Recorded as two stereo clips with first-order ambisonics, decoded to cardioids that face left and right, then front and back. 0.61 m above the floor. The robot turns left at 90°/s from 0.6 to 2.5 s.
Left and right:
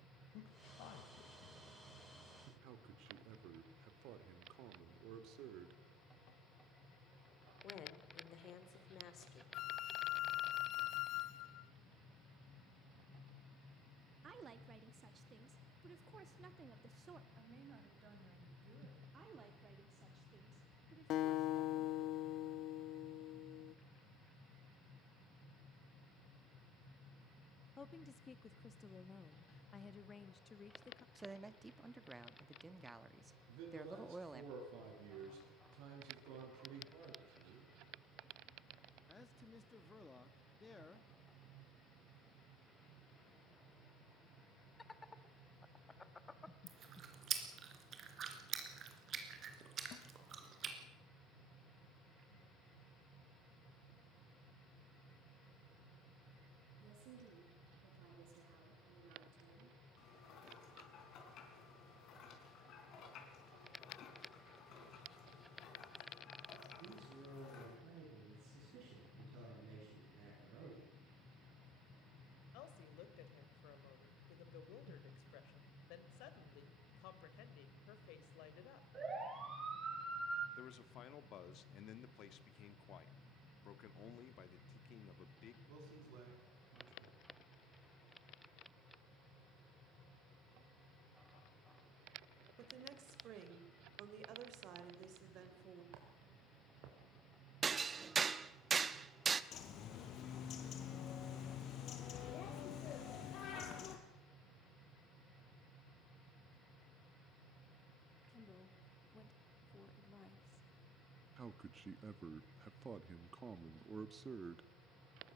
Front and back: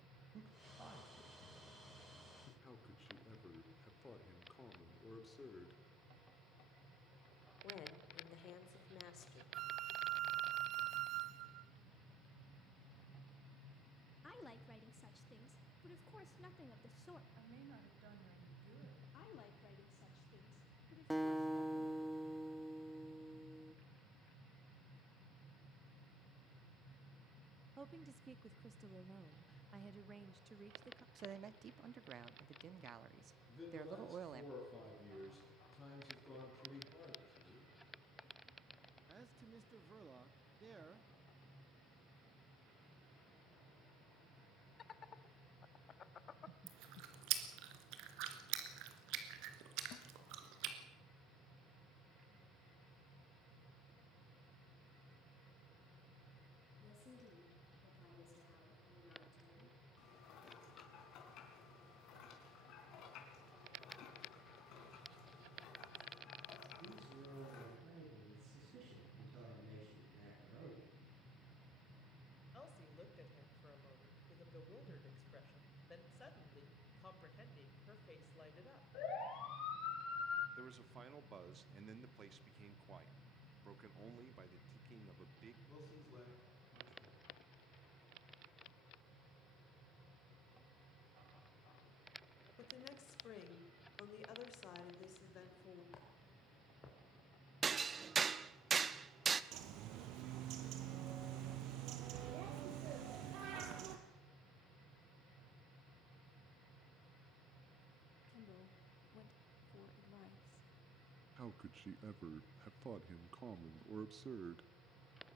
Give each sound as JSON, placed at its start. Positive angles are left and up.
{"t": 0.3, "sound": "a man speaking", "azimuth_deg": 125, "distance_m": 2.5}
{"t": 2.6, "sound": "a man speaking", "azimuth_deg": -75, "distance_m": 2.0}
{"t": 7.6, "sound": "a woman speaking", "azimuth_deg": 40, "distance_m": 2.5}
{"t": 9.5, "sound": "a flute", "azimuth_deg": 130, "distance_m": 0.5}
{"t": 14.2, "sound": "a woman speaking", "azimuth_deg": -70, "distance_m": 0.7}
{"t": 17.4, "sound": "a woman speaking", "azimuth_deg": -150, "distance_m": 3.5}
{"t": 19.1, "sound": "a woman speaking", "azimuth_deg": -30, "distance_m": 1.5}
{"t": 21.1, "sound": "a guitar", "azimuth_deg": 90, "distance_m": 0.6}
{"t": 27.8, "sound": "a woman speaking", "azimuth_deg": 130, "distance_m": 0.6}
{"t": 31.1, "sound": "a man speaking", "azimuth_deg": -160, "distance_m": 0.8}
{"t": 33.5, "sound": "a man speaking", "azimuth_deg": -85, "distance_m": 7.5}
{"t": 39.1, "sound": "a man speaking", "azimuth_deg": 140, "distance_m": 0.7}
{"t": 44.8, "sound": "laughter", "azimuth_deg": 20, "distance_m": 1.1}
{"t": 46.7, "sound": "chewing", "azimuth_deg": -150, "distance_m": 2.5}
{"t": 49.9, "sound": "a snare drum", "azimuth_deg": 40, "distance_m": 1.6}
{"t": 56.8, "sound": "a woman speaking", "azimuth_deg": -65, "distance_m": 7.5}
{"t": 60.0, "sound": "dishes clattering", "azimuth_deg": 40, "distance_m": 4.0}
{"t": 66.8, "sound": "a man speaking", "azimuth_deg": -130, "distance_m": 10.0}
{"t": 72.5, "sound": "a woman speaking", "azimuth_deg": 75, "distance_m": 2.5}
{"t": 78.9, "sound": "a siren", "azimuth_deg": -30, "distance_m": 9.0}
{"t": 80.6, "sound": "a man speaking", "azimuth_deg": 120, "distance_m": 1.1}
{"t": 85.7, "sound": "a man speaking", "azimuth_deg": -80, "distance_m": 7.0}
{"t": 92.6, "sound": "a woman speaking", "azimuth_deg": -45, "distance_m": 3.0}
{"t": 95.9, "sound": "footsteps", "azimuth_deg": -65, "distance_m": 3.5}
{"t": 97.6, "sound": "hammering", "azimuth_deg": -135, "distance_m": 0.7}
{"t": 99.5, "sound": "a bird", "azimuth_deg": 140, "distance_m": 2.5}
{"t": 108.3, "sound": "a woman speaking", "azimuth_deg": 20, "distance_m": 1.5}
{"t": 111.4, "sound": "a man speaking", "azimuth_deg": -140, "distance_m": 0.7}